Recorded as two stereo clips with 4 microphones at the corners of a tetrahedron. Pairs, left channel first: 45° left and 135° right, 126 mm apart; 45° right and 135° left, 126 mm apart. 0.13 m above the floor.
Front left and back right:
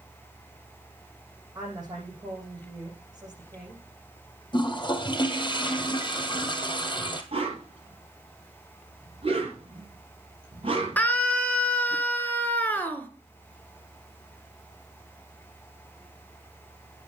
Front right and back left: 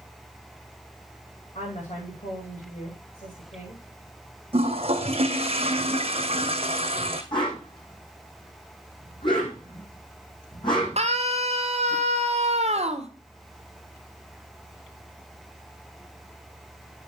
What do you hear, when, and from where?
1.6 s a woman speaking: 75° right, 7 m
4.5 s a toilet flushing: 95° left, 2 m
7.3 s a whoosh: 95° right, 5.5 m
11.0 s a scream: 120° left, 2.5 m